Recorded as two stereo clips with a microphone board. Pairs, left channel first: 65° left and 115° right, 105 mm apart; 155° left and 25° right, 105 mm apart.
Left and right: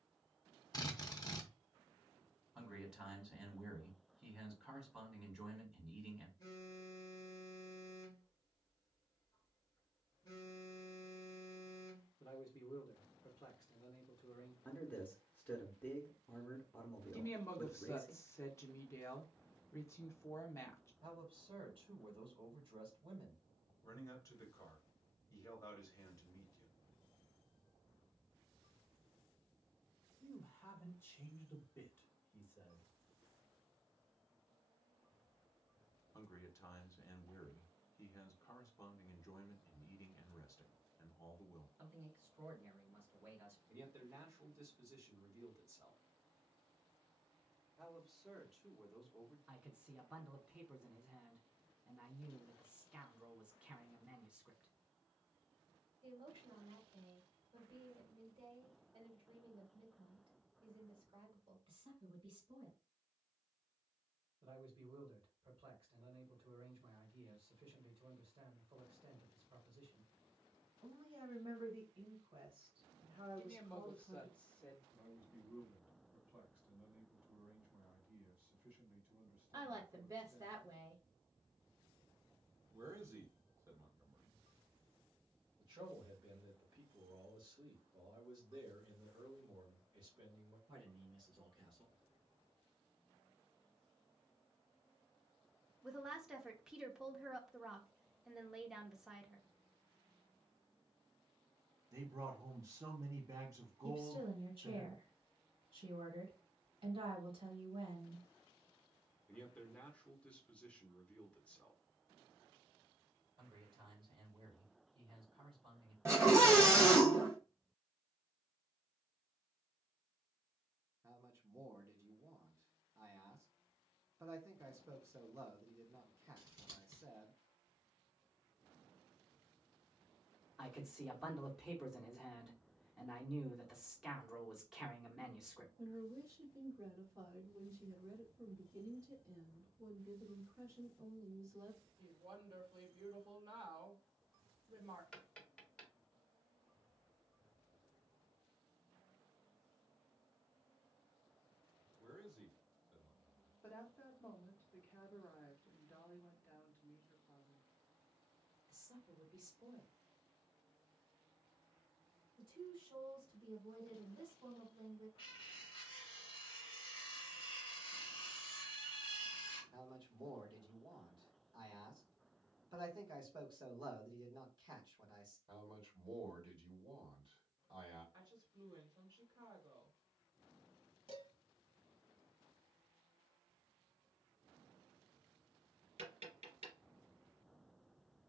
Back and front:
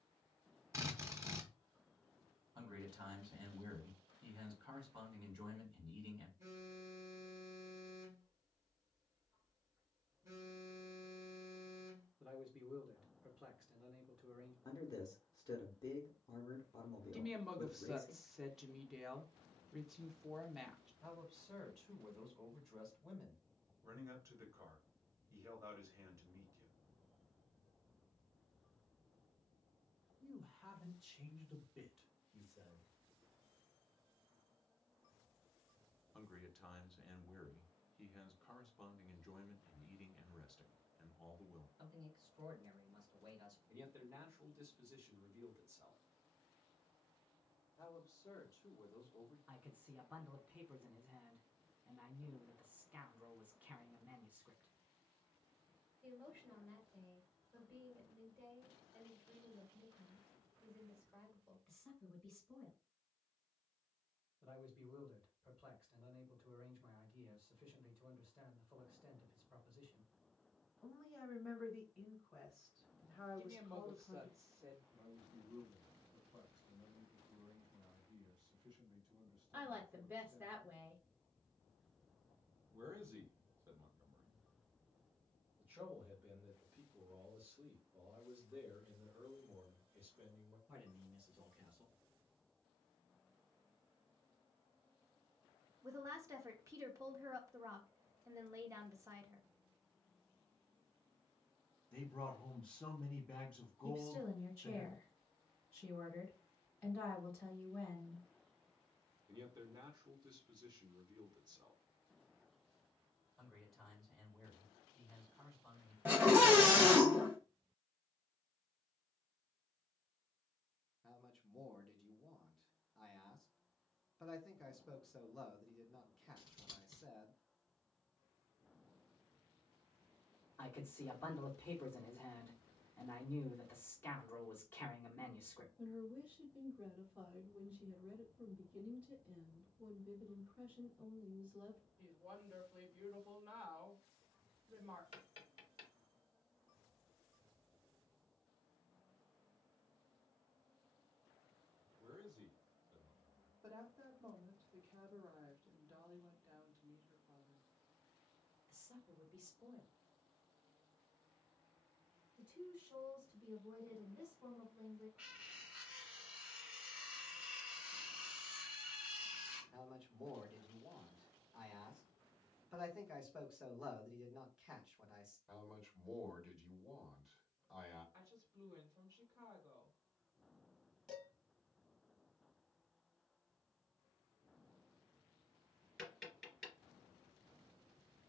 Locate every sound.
0.7 s a drill: 30° left, 0.6 m
2.5 s a man speaking: 30° right, 1.5 m
6.4 s a phone buzzing: 30° left, 1.0 m
12.2 s a man speaking: 50° left, 0.8 m
14.7 s a man speaking: 135° left, 0.9 m
17.1 s a woman speaking: 60° left, 0.7 m
21.0 s a man speaking: 115° right, 1.9 m
23.8 s a man speaking: 25° left, 1.4 m
30.2 s a man speaking: 60° left, 1.1 m
36.1 s a man speaking: 75° left, 0.7 m
41.8 s a man speaking: 50° right, 1.7 m
43.7 s a man speaking: 65° right, 1.4 m
47.8 s a man speaking: 160° left, 0.9 m
49.5 s a man speaking: 55° right, 0.8 m
56.0 s a woman speaking: 100° right, 2 m
61.7 s a woman speaking: 115° right, 2.5 m
64.4 s a man speaking: 105° right, 2 m
70.8 s a woman speaking: 110° right, 2 m
73.4 s a woman speaking: straight ahead, 1.3 m
74.9 s a man speaking: 55° right, 1.9 m
79.5 s a woman speaking: 80° right, 1.2 m
82.7 s a man speaking: 65° right, 0.9 m
85.6 s a man speaking: 85° right, 1.5 m
90.7 s a man speaking: 95° right, 1.2 m
95.8 s a woman speaking: 30° right, 0.8 m
101.9 s a man speaking: 130° right, 0.8 m
103.8 s a woman speaking: 120° right, 1.9 m
109.3 s a man speaking: 5° right, 1.0 m
113.4 s a man speaking: 115° right, 1.9 m
116.0 s a scream: 75° right, 1.1 m
121.0 s a man speaking: 120° right, 0.7 m
126.4 s scissors: 65° right, 1.6 m
130.6 s a man speaking: 170° left, 1.2 m
135.8 s a woman speaking: 85° right, 1.5 m
142.0 s a woman speaking: 100° right, 1.9 m
145.1 s tapping: 10° right, 1.0 m
152.0 s a man speaking: 30° right, 1.7 m
153.6 s a woman speaking: 10° left, 1.0 m
158.7 s a woman speaking: 70° right, 1.6 m
162.4 s a woman speaking: 95° right, 2 m
165.2 s cutlery clinking: 55° left, 0.9 m
169.7 s a man speaking: 100° right, 1.3 m
175.5 s a man speaking: 110° right, 1.9 m
178.1 s a woman speaking: 75° right, 1.9 m
181.1 s dishes clattering: 115° right, 2.0 m
186.0 s tapping: 115° right, 2.5 m